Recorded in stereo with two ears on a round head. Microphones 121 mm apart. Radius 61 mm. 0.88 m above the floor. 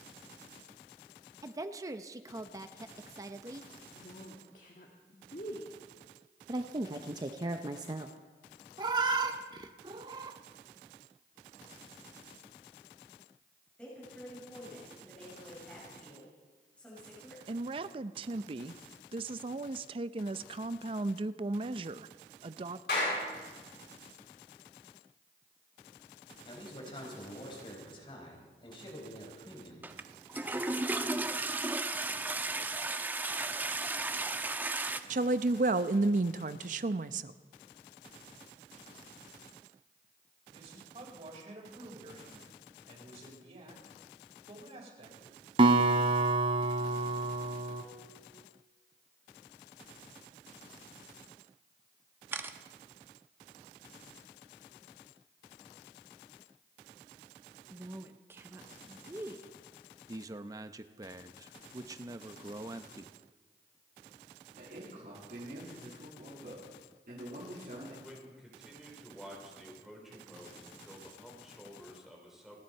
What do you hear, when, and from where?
1.4 s a woman speaking: 25° right (ahead or behind), 0.7 m
4.0 s a woman speaking: 60° left (ahead or behind), 1.8 m
6.5 s a woman speaking: 30° right (ahead or behind), 0.7 m
8.8 s a cat meowing: 30° right (ahead or behind), 0.9 m
13.8 s a woman speaking: 10° left (ahead or behind), 6 m
17.5 s a woman speaking: 40° right (ahead or behind), 0.5 m
22.9 s a clap: 85° left, 8 m
26.4 s a man speaking: 35° left (ahead or behind), 4.5 m
29.8 s a toilet flushing: 15° right (ahead or behind), 0.6 m
35.1 s a woman speaking: 60° right (ahead or behind), 0.7 m
40.5 s a man speaking: 45° right (ahead or behind), 4.5 m
45.6 s a guitar: 40° right (ahead or behind), 1.2 m
52.3 s a camera shutter: 15° right (ahead or behind), 0.8 m
57.7 s a woman speaking: 20° right (ahead or behind), 0.9 m
60.1 s a man speaking: 25° right (ahead or behind), 0.8 m
64.5 s a man speaking: 65° right (ahead or behind), 9.5 m
68.0 s a man speaking: 5° right (ahead or behind), 4 m